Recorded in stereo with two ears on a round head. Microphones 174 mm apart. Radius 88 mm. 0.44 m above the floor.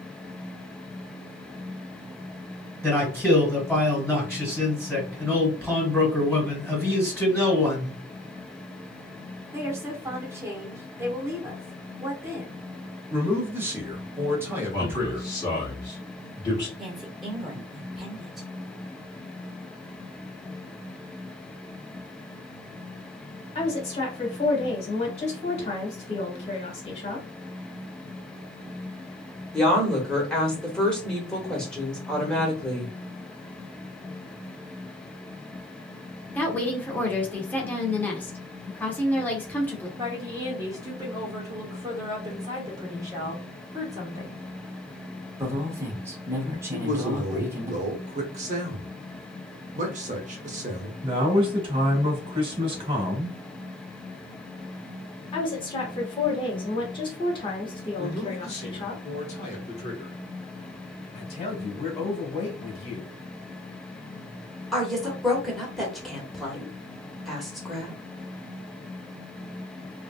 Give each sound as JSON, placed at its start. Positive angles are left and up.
{"t": 2.8, "sound": "a man speaking", "side_deg": 5, "distance_m": 1.8}
{"t": 9.5, "sound": "a woman speaking", "side_deg": -15, "distance_m": 0.9}
{"t": 13.1, "sound": "a man speaking", "side_deg": -10, "distance_m": 0.9}
{"t": 14.7, "sound": "a man speaking", "side_deg": 25, "distance_m": 1.5}
{"t": 16.8, "sound": "a woman speaking", "side_deg": 0, "distance_m": 0.9}
{"t": 23.6, "sound": "a woman speaking", "side_deg": 35, "distance_m": 1.3}
{"t": 29.5, "sound": "a woman speaking", "side_deg": 5, "distance_m": 1.3}
{"t": 36.3, "sound": "a woman speaking", "side_deg": 10, "distance_m": 0.7}
{"t": 40.0, "sound": "a woman speaking", "side_deg": -20, "distance_m": 1.2}
{"t": 45.4, "sound": "a man speaking", "side_deg": -15, "distance_m": 0.9}
{"t": 46.7, "sound": "a man speaking", "side_deg": -40, "distance_m": 0.9}
{"t": 51.0, "sound": "a man speaking", "side_deg": -25, "distance_m": 1.2}
{"t": 55.3, "sound": "a woman speaking", "side_deg": 25, "distance_m": 0.9}
{"t": 58.0, "sound": "a man speaking", "side_deg": 35, "distance_m": 1.1}
{"t": 61.1, "sound": "a man speaking", "side_deg": 35, "distance_m": 1.5}
{"t": 64.7, "sound": "a woman speaking", "side_deg": 0, "distance_m": 1.2}